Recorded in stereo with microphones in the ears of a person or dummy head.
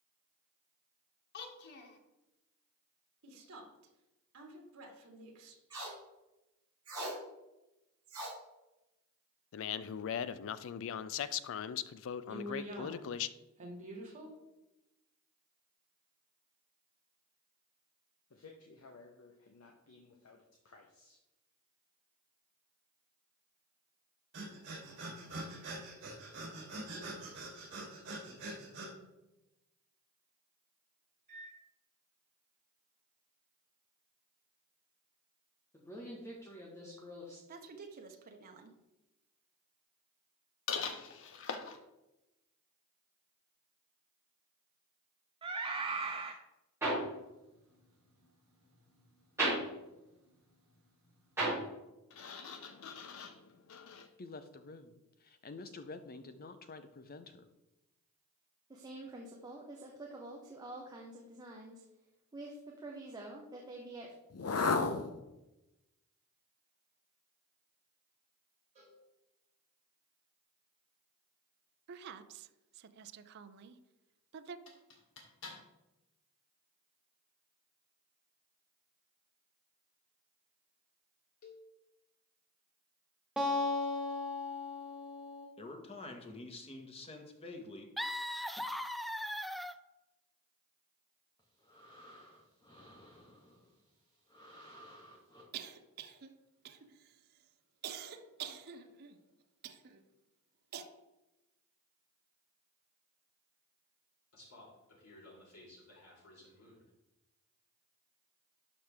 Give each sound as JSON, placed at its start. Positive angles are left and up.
{"t": 1.3, "sound": "a child speaking", "side_deg": 60, "distance_m": 1.5}
{"t": 3.2, "sound": "a woman speaking", "side_deg": -75, "distance_m": 2.0}
{"t": 5.7, "sound": "tape being pulled", "side_deg": -25, "distance_m": 4.0}
{"t": 9.5, "sound": "a man speaking", "side_deg": 75, "distance_m": 0.5}
{"t": 12.3, "sound": "a woman speaking", "side_deg": -40, "distance_m": 2.5}
{"t": 18.3, "sound": "a man speaking", "side_deg": 80, "distance_m": 1.1}
{"t": 24.3, "sound": "breathing", "side_deg": -60, "distance_m": 4.0}
{"t": 31.3, "sound": "a microwave", "side_deg": -60, "distance_m": 4.5}
{"t": 35.7, "sound": "a woman speaking", "side_deg": 10, "distance_m": 1.4}
{"t": 37.5, "sound": "a woman speaking", "side_deg": -50, "distance_m": 1.1}
{"t": 40.7, "sound": "dishes clattering", "side_deg": 70, "distance_m": 1.0}
{"t": 45.4, "sound": "a scream", "side_deg": -30, "distance_m": 0.6}
{"t": 46.8, "sound": "hammering", "side_deg": -15, "distance_m": 4.0}
{"t": 52.1, "sound": "a sliding door", "side_deg": 75, "distance_m": 0.7}
{"t": 54.2, "sound": "a woman speaking", "side_deg": 45, "distance_m": 0.6}
{"t": 58.7, "sound": "a woman speaking", "side_deg": -20, "distance_m": 0.9}
{"t": 64.3, "sound": "a whoosh", "side_deg": 65, "distance_m": 0.7}
{"t": 68.8, "sound": "a cowbell", "side_deg": -40, "distance_m": 5.0}
{"t": 71.9, "sound": "a woman speaking", "side_deg": -55, "distance_m": 0.6}
{"t": 74.7, "sound": "a zipper", "side_deg": 70, "distance_m": 2.0}
{"t": 81.4, "sound": "a cowbell", "side_deg": 50, "distance_m": 1.0}
{"t": 83.4, "sound": "a guitar", "side_deg": -5, "distance_m": 0.7}
{"t": 85.6, "sound": "a man speaking", "side_deg": 30, "distance_m": 1.6}
{"t": 88.0, "sound": "laughter", "side_deg": 5, "distance_m": 0.5}
{"t": 91.4, "sound": "breathing", "side_deg": 20, "distance_m": 2.0}
{"t": 95.5, "sound": "a cough", "side_deg": -50, "distance_m": 1.0}
{"t": 104.3, "sound": "a man speaking", "side_deg": 85, "distance_m": 4.0}